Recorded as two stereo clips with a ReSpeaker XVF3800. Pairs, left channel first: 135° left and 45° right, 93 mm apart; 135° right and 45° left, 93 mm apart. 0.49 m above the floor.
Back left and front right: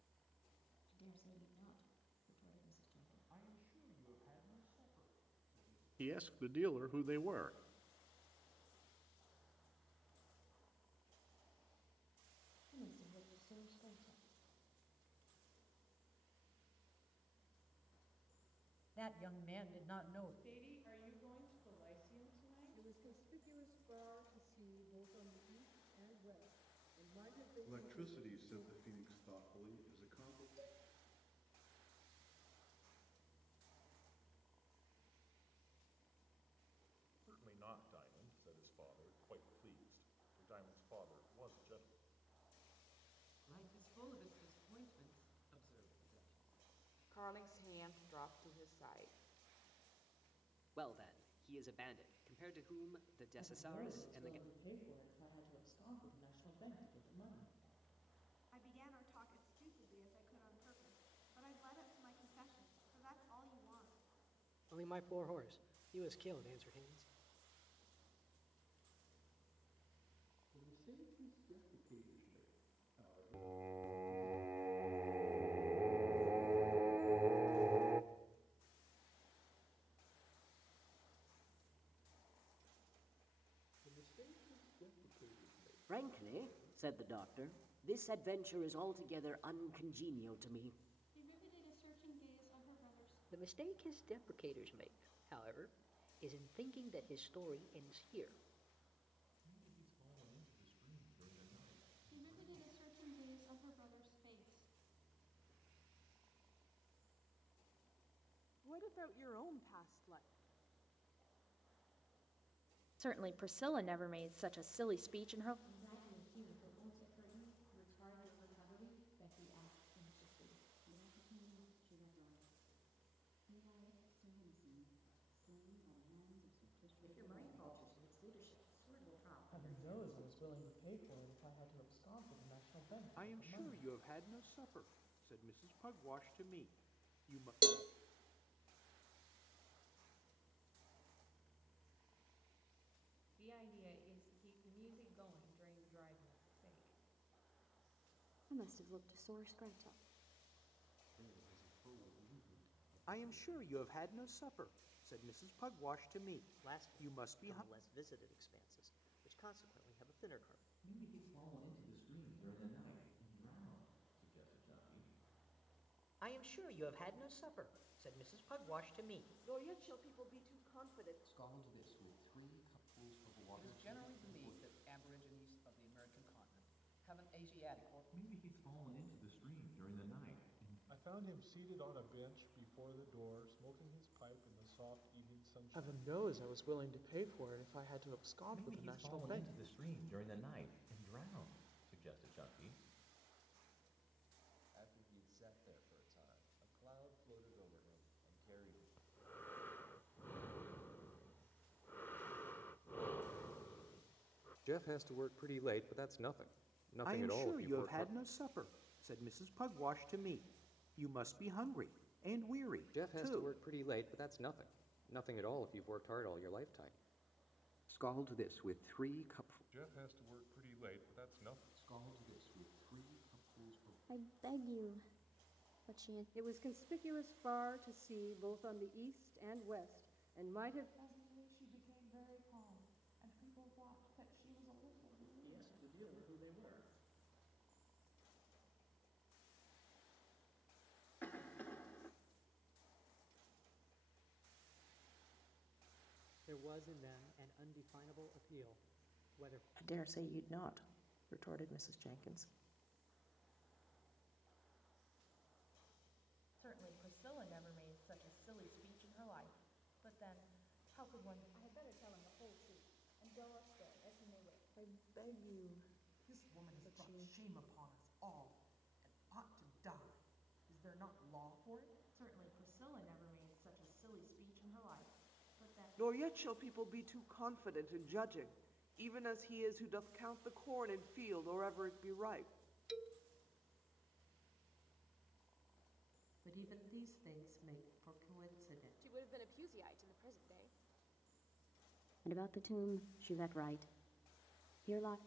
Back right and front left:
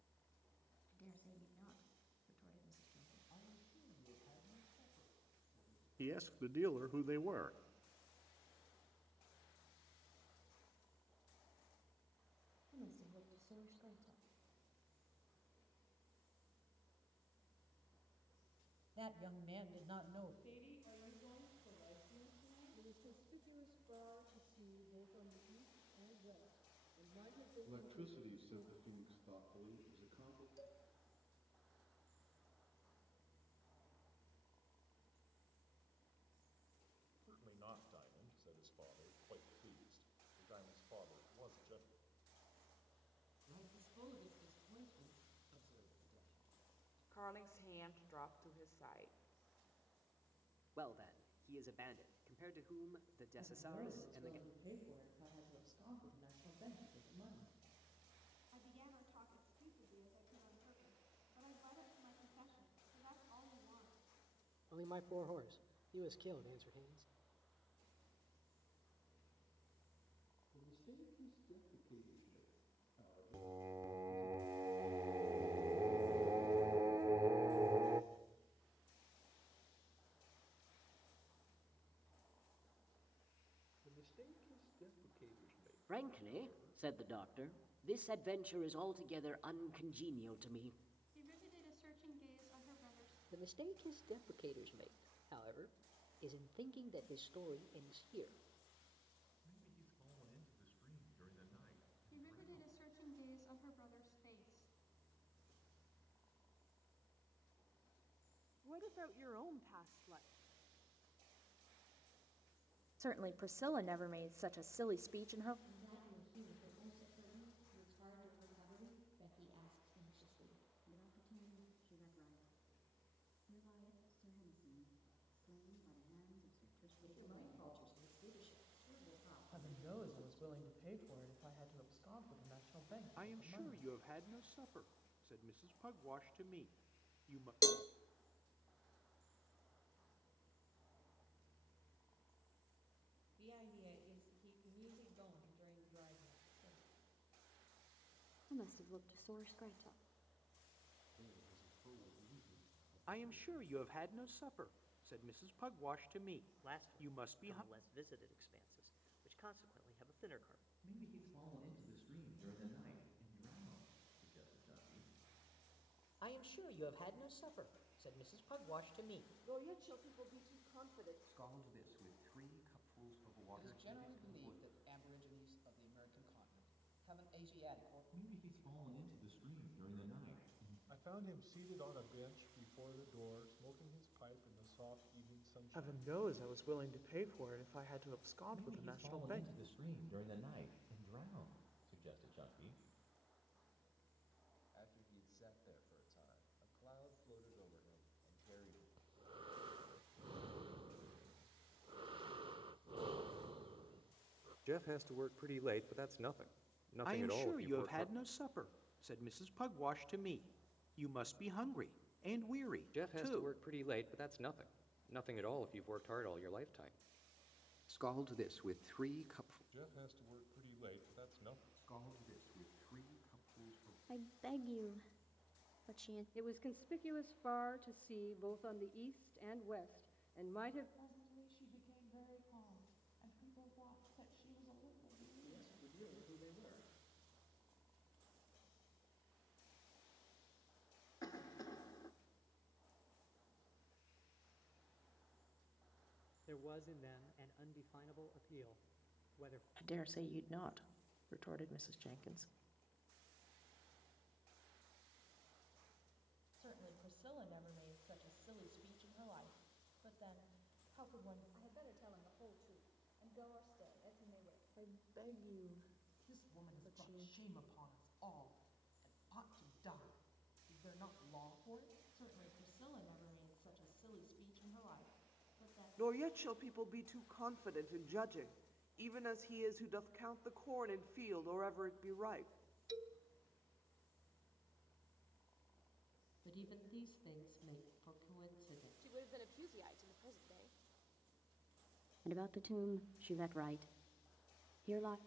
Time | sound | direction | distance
0.9 | a woman speaking | 155° left | 4.5 m
3.3 | a man speaking | 115° right | 4 m
6.0 | a man speaking | 15° left | 0.9 m
12.7 | a woman speaking | 100° left | 3 m
19.0 | a woman speaking | 60° left | 2.5 m
20.4 | a woman speaking | 145° right | 10 m
22.7 | a woman speaking | 15° left | 9 m
27.6 | a man speaking | 50° left | 6.5 m
30.6 | a man speaking | 95° right | 1.8 m
37.3 | a man speaking | 20° left | 3 m
43.5 | a man speaking | 60° left | 5 m
47.1 | a woman speaking | 175° left | 1.8 m
50.8 | a man speaking | 40° left | 1.3 m
53.4 | a woman speaking | 90° left | 9 m
58.5 | a woman speaking | 45° left | 5.5 m
64.7 | a man speaking | 45° left | 1.2 m
70.5 | a man speaking | 105° right | 8.5 m
73.3 | singing | 15° left | 1.3 m
83.8 | a man speaking | 135° left | 2 m
85.9 | a man speaking | 15° right | 1.2 m
91.2 | a woman speaking | 130° left | 4.5 m
93.3 | a man speaking | 35° left | 1.1 m
99.4 | a man speaking | 65° right | 6.5 m
102.1 | a woman speaking | 80° right | 5.5 m
108.6 | a woman speaking | 100° left | 0.9 m
113.0 | a woman speaking | 30° left | 0.8 m
115.7 | a woman speaking | 85° left | 7.5 m
120.9 | a woman speaking | 60° right | 6 m
127.0 | a man speaking | 160° right | 8 m
129.5 | a woman speaking | 125° left | 3 m
133.2 | a man speaking | 100° left | 1.0 m
137.6 | a cowbell | 85° right | 0.6 m
143.4 | a woman speaking | 35° left | 3 m
148.5 | a woman speaking | 85° right | 1.2 m
151.1 | a man speaking | 10° left | 6 m
153.1 | a man speaking | 105° left | 0.9 m
156.6 | a man speaking | 110° left | 1.2 m
160.8 | a man speaking | 115° left | 9 m
166.2 | a man speaking | 145° right | 2 m
169.5 | a woman speaking | 60° left | 1.8 m
171.2 | a man speaking | 110° left | 4 m
173.6 | a man speaking | 60° left | 3.5 m
178.1 | a man speaking | 65° left | 5 m
180.9 | a man speaking | straight ahead | 2.5 m
185.7 | a woman speaking | 15° right | 1.3 m
188.5 | a man speaking | 50° left | 2.5 m
194.7 | a man speaking | 90° right | 2.5 m
199.0 | breathing | 70° left | 0.6 m
204.7 | a man speaking | 95° left | 0.9 m
207.1 | a man speaking | 45° right | 0.7 m
212.9 | a man speaking | 150° left | 1.0 m
217.9 | a man speaking | 115° left | 0.9 m
219.7 | a man speaking | 30° left | 2 m
221.8 | a man speaking | 70° right | 3.5 m
224.1 | a woman speaking | 55° right | 0.8 m
226.3 | a woman speaking | 75° right | 0.9 m
231.0 | a woman speaking | 105° right | 3.5 m
235.4 | a man speaking | 95° right | 8 m
241.2 | a cough | 160° right | 0.9 m
246.5 | a man speaking | 85° right | 1.0 m
249.8 | a woman speaking | 160° left | 1.1 m
256.6 | a woman speaking | 65° left | 3.5 m
261.5 | a woman speaking | 85° left | 2.5 m
264.8 | a woman speaking | 85° left | 2.0 m
266.3 | a woman speaking | 100° right | 3.5 m
272.1 | a woman speaking | 110° right | 4.5 m
276.0 | a woman speaking | 5° left | 1.0 m
282.9 | a man speaking | 35° left | 0.8 m
286.4 | a woman speaking | 105° right | 4 m
289.0 | a woman speaking | 5° left | 1.1 m
292.2 | a woman speaking | 100° left | 0.8 m